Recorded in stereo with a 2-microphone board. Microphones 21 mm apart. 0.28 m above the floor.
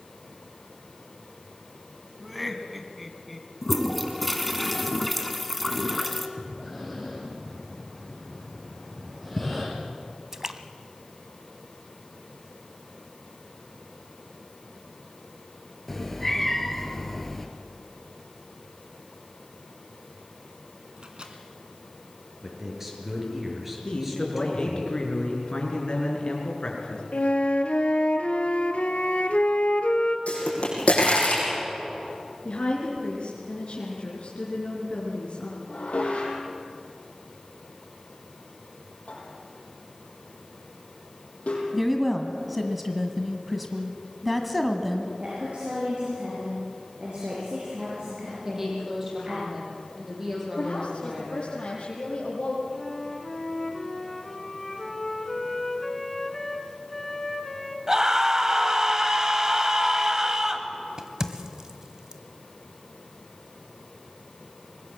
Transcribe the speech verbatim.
With thick, good ears, he's the white eight greedily, finding them an ample breakfast. Behind the priest and the chanter stood the notabilities on the wall. Very well, said Mister Bethany crisply. That's settled then. That took Sodium to seven, and straight six counts. The gate closed behind them, and the wheels were Perhaps it was the first time she really awoke.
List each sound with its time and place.
2.2 s laughter: 5° left (ahead or behind), 2 m; by 3.5 s centre (ahead or behind), 2.5 m
3.6 s a toilet flushing: 5° left (ahead or behind), 1.7 m
6.4 s breathing: 5° right (ahead or behind), 5 m
10.3 s a splash: 25° right (ahead or behind), 1.0 m
15.9 s a cat meowing: 15° left (ahead or behind), 2 m
21.0 s a microwave: 45° right (ahead or behind), 2.5 m
22.4 s a man speaking: 10° right (ahead or behind), 6 m
23.9 s a man speaking: 45° left (ahead or behind), 4.5 m
27.1 s a flute: 80° left, 1.3 m
30.3 s a pop: 80° left, 5.5 m
32.5 s a woman speaking: 60° left (ahead or behind), 4 m
35.7 s dishes clattering: 85° left, 5.5 m
41.7 s a woman speaking: centre (ahead or behind), 1.6 m
45.2 s a woman speaking: 60° right (ahead or behind), 6 m
48.4 s a woman speaking: 20° right (ahead or behind), 8 m
50.6 s a woman speaking: 50° left (ahead or behind), 6 m
52.7 s a flute: 15° left (ahead or behind), 2 m
57.9 s a scream: 25° right (ahead or behind), 1.3 m
61.0 s a crack: 30° right (ahead or behind), 1.4 m